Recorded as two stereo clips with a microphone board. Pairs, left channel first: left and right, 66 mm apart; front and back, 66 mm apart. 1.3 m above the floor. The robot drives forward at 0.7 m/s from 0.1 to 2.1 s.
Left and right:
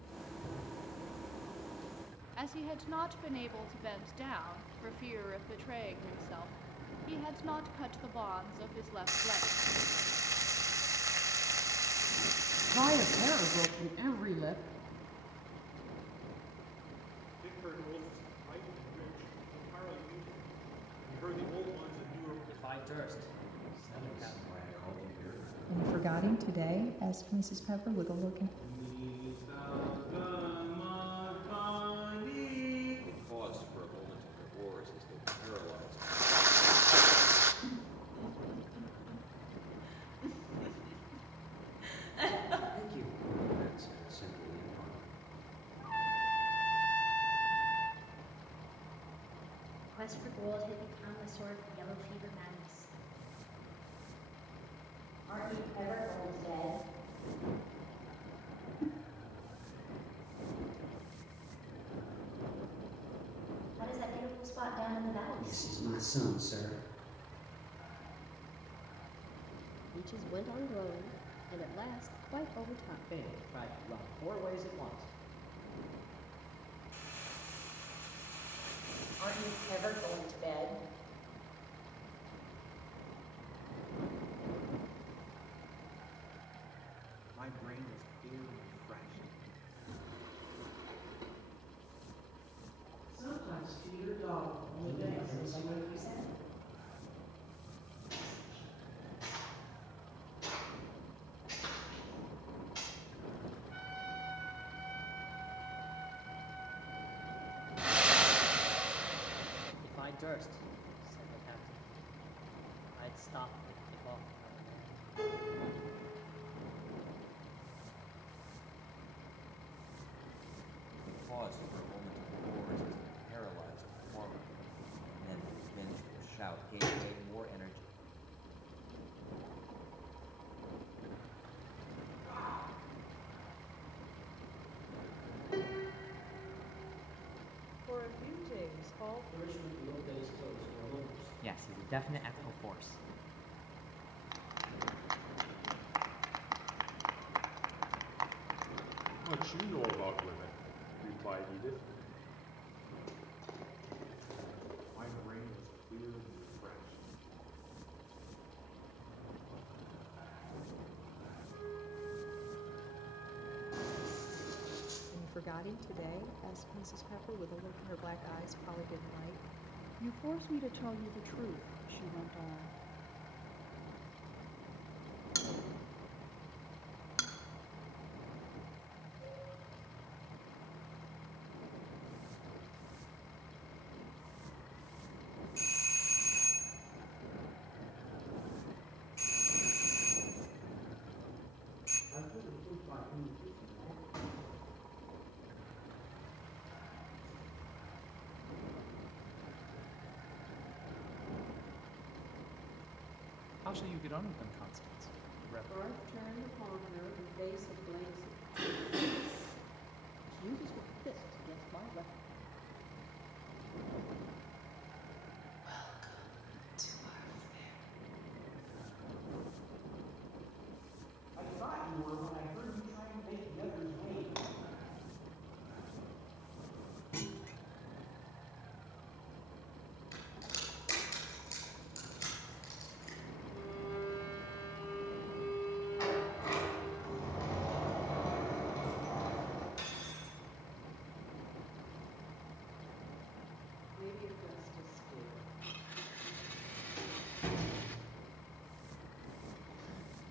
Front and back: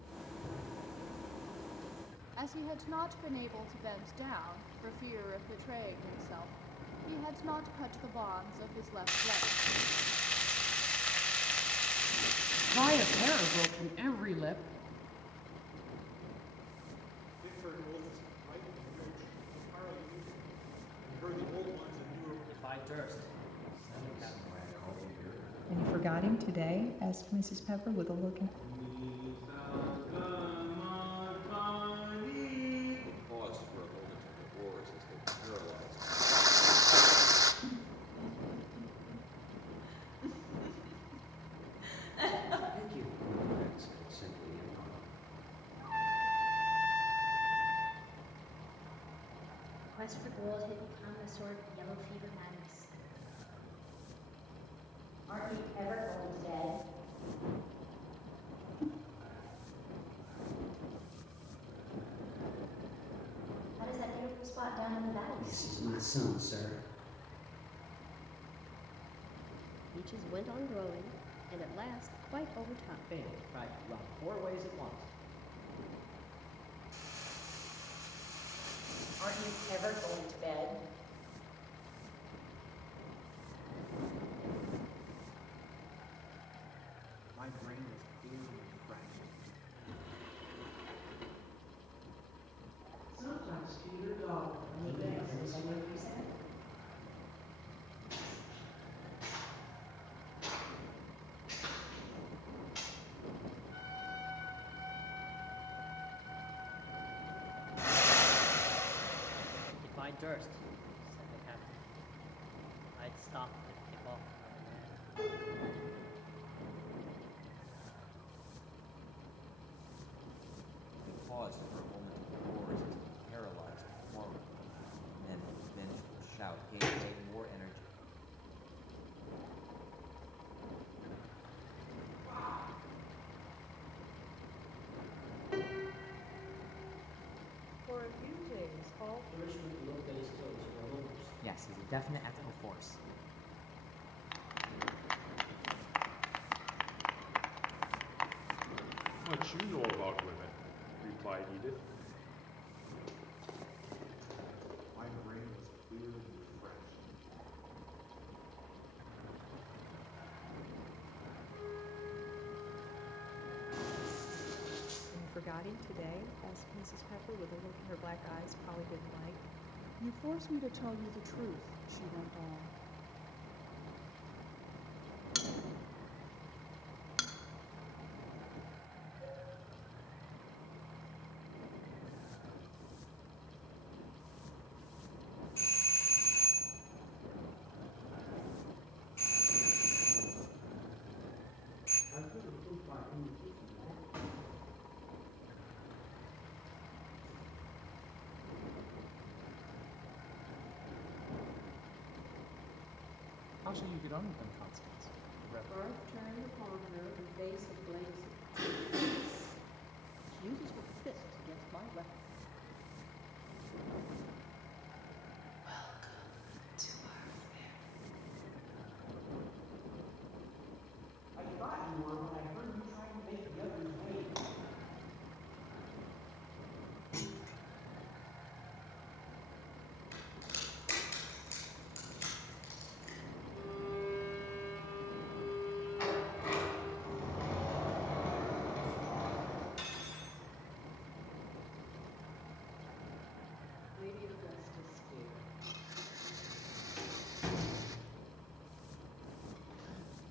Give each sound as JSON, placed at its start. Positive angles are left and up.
{"t": 0.4, "sound": "a thud", "azimuth_deg": 85, "distance_m": 4.0}
{"t": 2.4, "sound": "a woman speaking", "azimuth_deg": -165, "distance_m": 0.6}
{"t": 9.1, "sound": "frying", "azimuth_deg": -75, "distance_m": 0.5}
{"t": 12.7, "sound": "a woman speaking", "azimuth_deg": -105, "distance_m": 1.0}
{"t": 17.4, "sound": "a man speaking", "azimuth_deg": 155, "distance_m": 3.5}
{"t": 22.5, "sound": "a man speaking", "azimuth_deg": 60, "distance_m": 2.0}
{"t": 23.9, "sound": "a man speaking", "azimuth_deg": 110, "distance_m": 4.5}
{"t": 25.7, "sound": "a woman speaking", "azimuth_deg": -125, "distance_m": 1.5}
{"t": 28.6, "sound": "singing", "azimuth_deg": 125, "distance_m": 5.0}
{"t": 33.0, "sound": "a man speaking", "azimuth_deg": 165, "distance_m": 2.5}
{"t": 35.3, "sound": "crumpling", "azimuth_deg": -145, "distance_m": 0.6}
{"t": 37.6, "sound": "a giggle", "azimuth_deg": -170, "distance_m": 2.0}
{"t": 42.7, "sound": "a man speaking", "azimuth_deg": 105, "distance_m": 3.5}
{"t": 45.8, "sound": "a trumpet", "azimuth_deg": 140, "distance_m": 0.8}
{"t": 49.9, "sound": "a woman speaking", "azimuth_deg": 180, "distance_m": 2.5}
{"t": 55.3, "sound": "a woman speaking", "azimuth_deg": 75, "distance_m": 3.5}
{"t": 58.8, "sound": "a whoosh", "azimuth_deg": 85, "distance_m": 1.4}
{"t": 63.8, "sound": "a woman speaking", "azimuth_deg": 140, "distance_m": 6.0}
{"t": 65.4, "sound": "a man speaking", "azimuth_deg": 55, "distance_m": 4.0}
{"t": 69.9, "sound": "a woman speaking", "azimuth_deg": 105, "distance_m": 0.7}
{"t": 73.1, "sound": "a man speaking", "azimuth_deg": 120, "distance_m": 1.3}
{"t": 76.9, "sound": "crumpling", "azimuth_deg": 145, "distance_m": 2.0}
{"t": 79.2, "sound": "a woman speaking", "azimuth_deg": 75, "distance_m": 3.0}
{"t": 82.4, "sound": "footsteps", "azimuth_deg": -170, "distance_m": 3.5}
{"t": 87.3, "sound": "a man speaking", "azimuth_deg": 180, "distance_m": 2.5}
{"t": 89.7, "sound": "a sliding door", "azimuth_deg": -120, "distance_m": 1.9}
{"t": 93.1, "sound": "a woman speaking", "azimuth_deg": 60, "distance_m": 6.5}
{"t": 94.8, "sound": "a woman speaking", "azimuth_deg": 75, "distance_m": 7.5}
{"t": 98.1, "sound": "footsteps", "azimuth_deg": 120, "distance_m": 7.0}
{"t": 103.7, "sound": "a trumpet", "azimuth_deg": 165, "distance_m": 5.5}
{"t": 107.8, "sound": "breathing", "azimuth_deg": -25, "distance_m": 0.5}
{"t": 109.8, "sound": "a man speaking", "azimuth_deg": 110, "distance_m": 1.0}
{"t": 115.2, "sound": "a piano", "azimuth_deg": 70, "distance_m": 8.0}
{"t": 121.1, "sound": "a man speaking", "azimuth_deg": 40, "distance_m": 1.0}
{"t": 126.8, "sound": "a gunshot", "azimuth_deg": 80, "distance_m": 0.8}
{"t": 132.3, "sound": "a shout", "azimuth_deg": 130, "distance_m": 5.0}
{"t": 135.5, "sound": "a piano", "azimuth_deg": 100, "distance_m": 0.9}
{"t": 137.9, "sound": "a woman speaking", "azimuth_deg": 55, "distance_m": 0.9}
{"t": 139.3, "sound": "a man speaking", "azimuth_deg": 95, "distance_m": 5.5}
{"t": 141.4, "sound": "a man speaking", "azimuth_deg": 25, "distance_m": 0.8}
{"t": 144.3, "sound": "a clap", "azimuth_deg": -75, "distance_m": 0.6}
{"t": 149.2, "sound": "a man speaking", "azimuth_deg": 100, "distance_m": 1.4}
{"t": 153.1, "sound": "running footsteps", "azimuth_deg": 90, "distance_m": 1.7}
{"t": 154.9, "sound": "a man speaking", "azimuth_deg": 140, "distance_m": 3.5}
{"t": 161.4, "sound": "a flute", "azimuth_deg": 150, "distance_m": 6.5}
{"t": 163.7, "sound": "running footsteps", "azimuth_deg": 100, "distance_m": 2.5}
{"t": 165.1, "sound": "a woman speaking", "azimuth_deg": 55, "distance_m": 0.6}
{"t": 170.0, "sound": "a woman speaking", "azimuth_deg": 150, "distance_m": 0.5}
{"t": 175.3, "sound": "a bell", "azimuth_deg": 95, "distance_m": 0.9}
{"t": 179.2, "sound": "a cowbell", "azimuth_deg": 55, "distance_m": 9.0}
{"t": 185.6, "sound": "a doorbell", "azimuth_deg": 50, "distance_m": 0.7}
{"t": 192.1, "sound": "a man speaking", "azimuth_deg": 55, "distance_m": 5.5}
{"t": 194.1, "sound": "an explosion", "azimuth_deg": 120, "distance_m": 1.7}
{"t": 197.2, "sound": "an explosion", "azimuth_deg": 55, "distance_m": 4.0}
{"t": 203.7, "sound": "a man speaking", "azimuth_deg": 180, "distance_m": 0.9}
{"t": 205.7, "sound": "a woman speaking", "azimuth_deg": 125, "distance_m": 2.5}
{"t": 208.5, "sound": "throat clearing", "azimuth_deg": -160, "distance_m": 1.9}
{"t": 210.3, "sound": "a man speaking", "azimuth_deg": 95, "distance_m": 0.7}
{"t": 215.7, "sound": "whispering", "azimuth_deg": 105, "distance_m": 5.0}
{"t": 221.4, "sound": "a woman speaking", "azimuth_deg": 75, "distance_m": 4.0}
{"t": 224.4, "sound": "breaking glass", "azimuth_deg": 160, "distance_m": 2.5}
{"t": 227.1, "sound": "a clunk", "azimuth_deg": 40, "distance_m": 0.6}
{"t": 230.1, "sound": "a crack", "azimuth_deg": 55, "distance_m": 5.0}
{"t": 233.5, "sound": "a violin", "azimuth_deg": 65, "distance_m": 7.5}
{"t": 236.0, "sound": "a sliding door", "azimuth_deg": 65, "distance_m": 4.0}
{"t": 239.8, "sound": "cutlery clinking", "azimuth_deg": 85, "distance_m": 5.0}
{"t": 244.0, "sound": "a woman speaking", "azimuth_deg": 95, "distance_m": 4.0}
{"t": 245.6, "sound": "a blender", "azimuth_deg": 155, "distance_m": 0.8}
{"t": 247.0, "sound": "a rattle", "azimuth_deg": 95, "distance_m": 2.5}